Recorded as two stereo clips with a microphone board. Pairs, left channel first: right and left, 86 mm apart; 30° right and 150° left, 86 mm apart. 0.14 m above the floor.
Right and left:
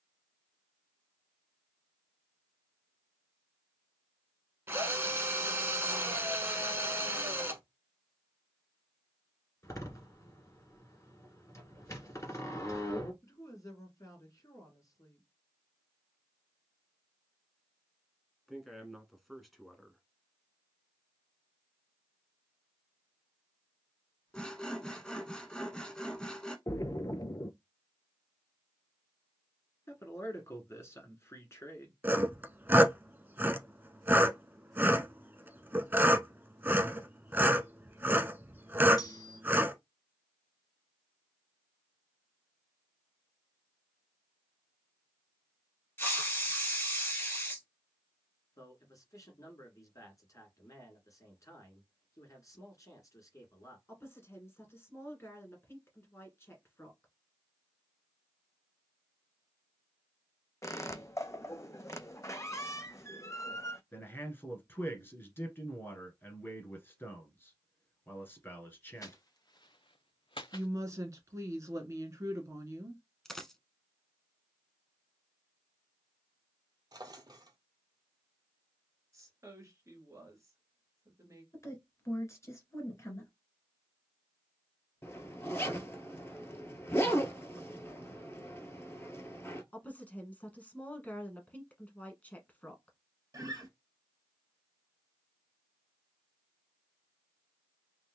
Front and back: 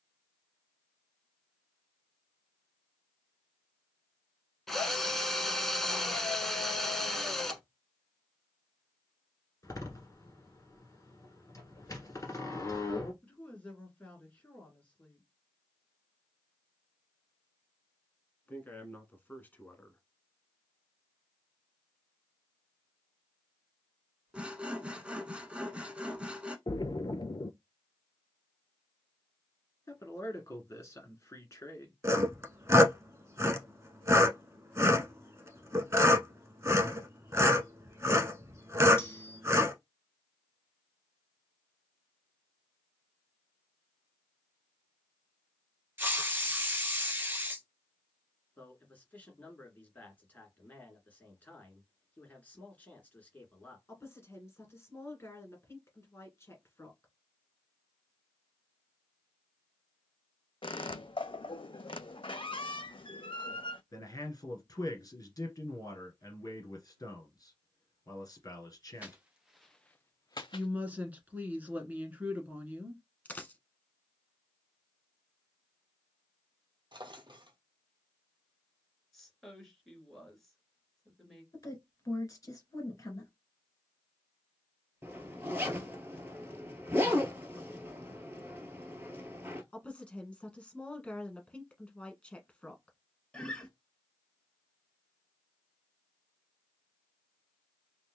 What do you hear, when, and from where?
4.7 s a drill: 50° left, 0.9 m
9.6 s a door slam: 55° right, 1.6 m
13.2 s a woman speaking: 95° right, 2 m
18.5 s a man speaking: straight ahead, 1.1 m
24.3 s sawing: 155° right, 0.7 m
26.7 s a splash: 50° right, 0.5 m
29.9 s a man speaking: 55° right, 1.4 m
32.0 s sawing: 135° left, 0.7 m
39.0 s cutlery clinking: 80° right, 1.0 m
46.0 s a hiss: 150° right, 1.9 m
48.6 s a man speaking: 90° right, 2 m
53.9 s a woman speaking: 55° right, 1.8 m
60.6 s a squeak: 35° right, 0.6 m
63.9 s a man speaking: 35° right, 1.7 m
69.0 s footsteps: 140° right, 1.1 m; by 70.7 s 50° right, 0.7 m
70.5 s a woman speaking: 90° left, 1.4 m
73.2 s a dropped coin: 10° right, 0.7 m
76.9 s a drawer: 125° left, 0.9 m
79.1 s a woman speaking: 55° left, 2 m
81.5 s a woman speaking: 50° right, 1.8 m
85.0 s a zipper: 150° right, 1.0 m
89.7 s a woman speaking: 75° right, 1.1 m
93.3 s a guitar: 45° left, 1.3 m